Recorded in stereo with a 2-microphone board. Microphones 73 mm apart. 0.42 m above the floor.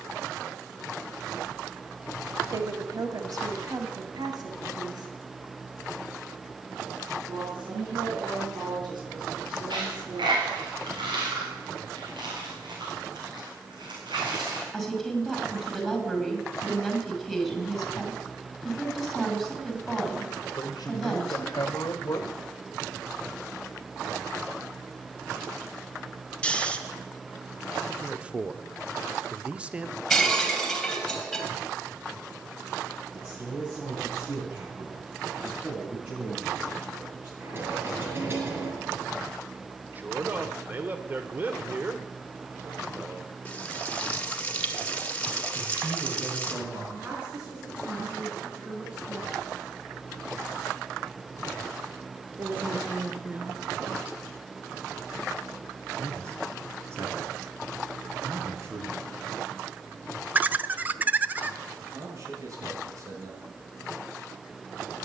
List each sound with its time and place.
2.5 s a woman speaking: 45° right (ahead or behind), 2.5 m; by 5.1 s 65° right (ahead or behind), 4.5 m
7.2 s a woman speaking: 75° right (ahead or behind), 6 m
9.7 s a dropped coin: 75° right (ahead or behind), 6 m
14.7 s a woman speaking: centre (ahead or behind), 4.5 m
20.6 s a man speaking: 45° left (ahead or behind), 1.6 m
26.4 s snoring: 15° left (ahead or behind), 1.4 m
27.9 s a man speaking: 15° right (ahead or behind), 0.9 m
30.1 s breaking glass: 5° left (ahead or behind), 3.5 m
33.1 s a man speaking: 30° right (ahead or behind), 5.5 m
37.4 s knocking: 30° right (ahead or behind), 8 m
40.0 s a man speaking: 25° right (ahead or behind), 1.5 m
43.5 s frying: 20° left (ahead or behind), 1.7 m
45.5 s a man speaking: 35° right (ahead or behind), 8.5 m
46.9 s a woman speaking: 15° right (ahead or behind), 5.5 m
52.4 s a woman speaking: 20° right (ahead or behind), 1.4 m
56.0 s a man speaking: 35° right (ahead or behind), 4 m
60.4 s laughter: 20° right (ahead or behind), 0.8 m
61.9 s a man speaking: 45° right (ahead or behind), 6 m